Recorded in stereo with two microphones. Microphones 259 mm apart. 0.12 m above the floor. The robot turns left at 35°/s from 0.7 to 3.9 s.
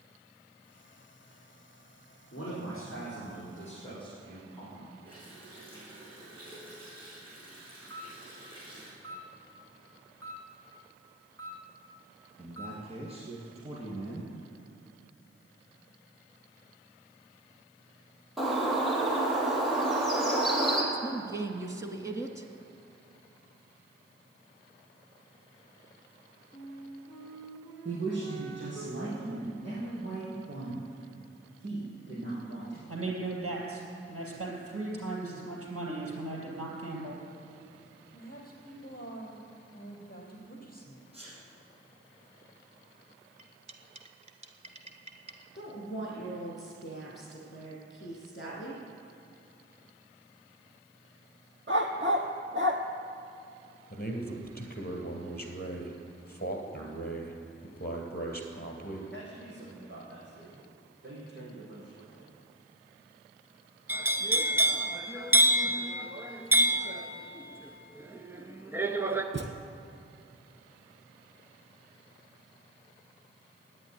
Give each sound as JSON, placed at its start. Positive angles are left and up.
{"t": 2.3, "sound": "a man speaking", "azimuth_deg": 75, "distance_m": 5.0}
{"t": 5.0, "sound": "a running tap", "side_deg": -20, "distance_m": 6.5}
{"t": 7.9, "sound": "a camera shutter", "side_deg": -55, "distance_m": 3.5}
{"t": 12.4, "sound": "a man speaking", "side_deg": -25, "distance_m": 2.5}
{"t": 18.4, "sound": "a bird", "side_deg": 0, "distance_m": 2.5}
{"t": 20.9, "sound": "a woman speaking", "side_deg": -10, "distance_m": 1.1}
{"t": 26.5, "sound": "a flute", "side_deg": 10, "distance_m": 4.5}
{"t": 27.9, "sound": "a woman speaking", "side_deg": -45, "distance_m": 5.0}
{"t": 32.9, "sound": "a man speaking", "side_deg": -65, "distance_m": 3.5}
{"t": 38.1, "sound": "a woman speaking", "side_deg": 35, "distance_m": 3.5}
{"t": 41.1, "sound": "a sneeze", "side_deg": -25, "distance_m": 6.0}
{"t": 43.4, "sound": "cutlery clinking", "side_deg": -25, "distance_m": 1.0}
{"t": 45.5, "sound": "a woman speaking", "side_deg": 45, "distance_m": 5.5}
{"t": 51.7, "sound": "a dog barking", "side_deg": -50, "distance_m": 1.4}
{"t": 53.9, "sound": "a man speaking", "side_deg": 40, "distance_m": 2.5}
{"t": 59.1, "sound": "a man speaking", "side_deg": -45, "distance_m": 6.5}
{"t": 63.9, "sound": "a bell", "side_deg": -10, "distance_m": 0.8}
{"t": 69.3, "sound": "a thud", "side_deg": -50, "distance_m": 1.2}